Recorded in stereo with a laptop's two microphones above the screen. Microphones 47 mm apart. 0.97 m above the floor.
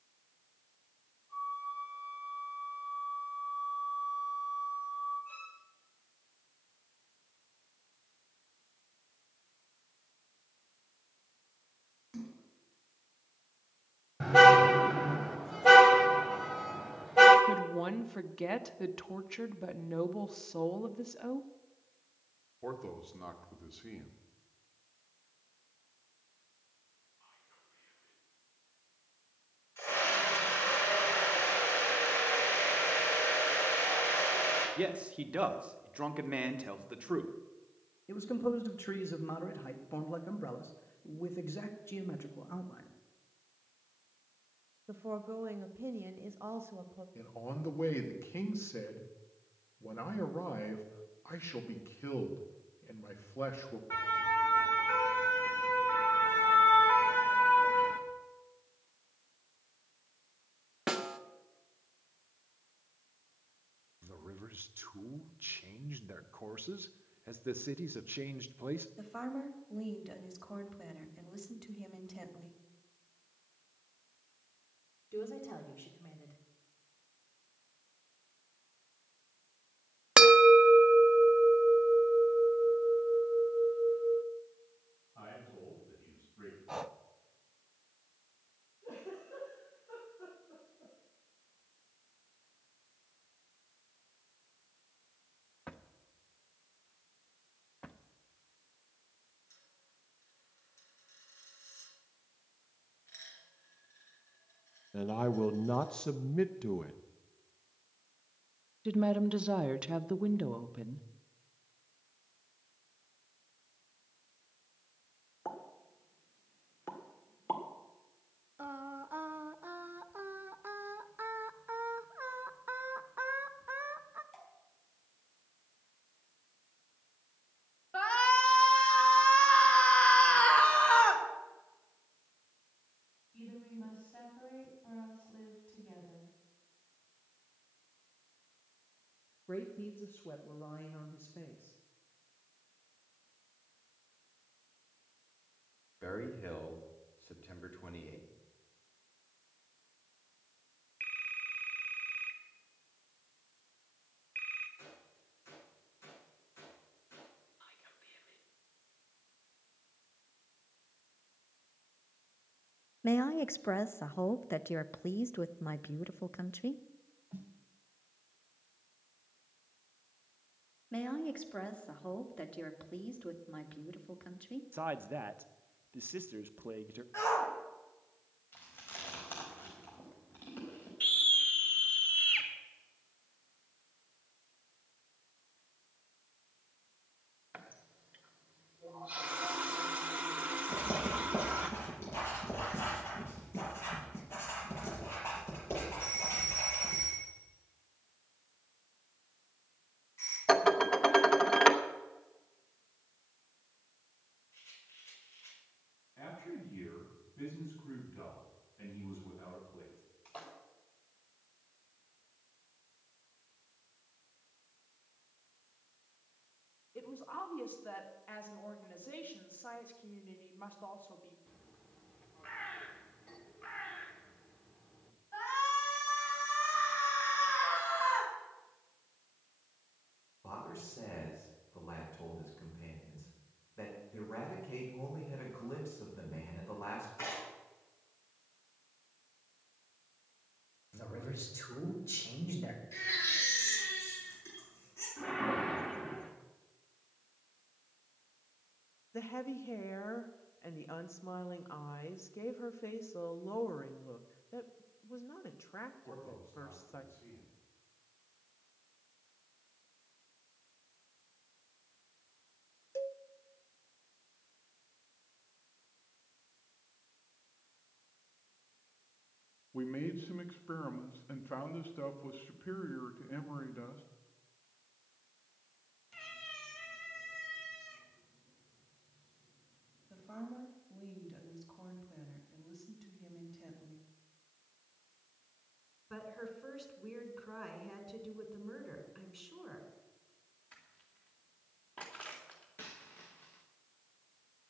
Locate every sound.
1.3 s a flute: 85° left, 7.5 m
5.3 s a violin: 40° left (ahead or behind), 4.5 m
12.1 s a splash: centre (ahead or behind), 3 m
14.2 s a car horn: 5° left (ahead or behind), 2.5 m
17.5 s a woman speaking: 5° left (ahead or behind), 1.0 m
22.6 s a man speaking: centre (ahead or behind), 1.3 m
27.2 s whispering: 80° left, 7 m
29.8 s a scream: 65° left (ahead or behind), 5.5 m
34.8 s a man speaking: 30° right (ahead or behind), 1.0 m
38.1 s a man speaking: 65° left (ahead or behind), 1.3 m
44.9 s a woman speaking: 60° right (ahead or behind), 0.9 m
47.1 s a man speaking: 70° left (ahead or behind), 1.7 m
53.9 s a siren: 70° left (ahead or behind), 4 m; by 58.0 s 30° left (ahead or behind), 1.5 m
60.9 s a snare drum: 10° right (ahead or behind), 1.0 m
64.0 s a man speaking: 50° right (ahead or behind), 0.6 m
69.0 s a woman speaking: centre (ahead or behind), 2 m
75.1 s a woman speaking: 60° left (ahead or behind), 2.5 m
80.2 s a bell: 20° right (ahead or behind), 1.1 m
85.2 s a man speaking: 85° left, 9 m
86.7 s breathing: 10° right (ahead or behind), 0.5 m
88.8 s a giggle: 75° left (ahead or behind), 9 m
95.7 s a drawer: 25° left (ahead or behind), 0.5 m
99.5 s a dropped coin: 80° left, 4 m
104.9 s a man speaking: 15° left (ahead or behind), 0.5 m
108.8 s a woman speaking: 25° right (ahead or behind), 0.7 m
115.5 s a pop: 60° left (ahead or behind), 1.6 m
118.6 s singing: 45° right (ahead or behind), 0.7 m
124.3 s dripping: 10° left (ahead or behind), 4.5 m
127.9 s a shout: 25° left (ahead or behind), 1.8 m
133.3 s a woman speaking: 30° left (ahead or behind), 6 m
139.5 s a woman speaking: 50° left (ahead or behind), 1.0 m
146.0 s a man speaking: 45° left (ahead or behind), 2.5 m
151.0 s a phone ringing: 40° left (ahead or behind), 1.5 m
154.8 s a gunshot: 70° left (ahead or behind), 7.5 m
157.6 s whispering: 35° left (ahead or behind), 1.7 m
163.0 s a woman speaking: 60° left (ahead or behind), 0.6 m
167.3 s a snare drum: 40° right (ahead or behind), 1.4 m
170.9 s a woman speaking: 25° left (ahead or behind), 1.8 m
174.7 s a man speaking: 50° right (ahead or behind), 0.5 m
177.1 s a shout: 75° left (ahead or behind), 3.5 m
178.5 s chewing: 50° left (ahead or behind), 4.5 m
181.0 s a scream: 30° left (ahead or behind), 2.5 m
187.5 s a running tap: 30° right (ahead or behind), 1.4 m
190.7 s writing: 60° left (ahead or behind), 7.5 m
196.0 s a doorbell: 75° left (ahead or behind), 3.5 m
200.5 s dishes clattering: 10° left (ahead or behind), 0.7 m
204.5 s a rattle: 80° left, 4.5 m
206.2 s a man speaking: 80° left, 8.5 m
210.2 s a splash: 30° left (ahead or behind), 3.5 m
216.9 s a woman speaking: 40° left (ahead or behind), 2.5 m
221.5 s a bird: 25° left (ahead or behind), 1.0 m
225.3 s a shout: 65° left (ahead or behind), 8.5 m
230.4 s a man speaking: 75° left (ahead or behind), 4.5 m
237.2 s tearing paper: 70° left (ahead or behind), 4.5 m
240.9 s a man speaking: 65° left (ahead or behind), 3.5 m
242.9 s a baby crying: 75° left (ahead or behind), 6.5 m
245.2 s a whoosh: 15° left (ahead or behind), 2.5 m
249.1 s a woman speaking: 75° left (ahead or behind), 1.1 m
256.0 s a man speaking: 80° left, 9 m
262.9 s a cowbell: 70° left (ahead or behind), 0.6 m
269.7 s a man speaking: 45° left (ahead or behind), 1.1 m
276.1 s a cat meowing: 15° left (ahead or behind), 4.5 m
280.1 s a woman speaking: 5° left (ahead or behind), 2.5 m
286.1 s a woman speaking: centre (ahead or behind), 3.5 m
290.7 s crushing: 30° left (ahead or behind), 3.5 m
292.8 s a dropped coin: 55° left (ahead or behind), 3.5 m